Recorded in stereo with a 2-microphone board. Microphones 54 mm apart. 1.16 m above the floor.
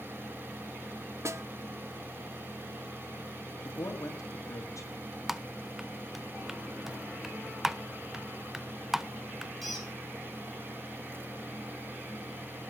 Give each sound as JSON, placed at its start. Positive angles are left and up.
{"t": 1.2, "sound": "a snare drum", "side_deg": -60, "distance_m": 1.0}
{"t": 3.6, "sound": "a man speaking", "side_deg": 75, "distance_m": 3.0}
{"t": 5.3, "sound": "typing on a keyboard", "side_deg": -5, "distance_m": 0.5}
{"t": 9.6, "sound": "a squeak", "side_deg": 0, "distance_m": 5.0}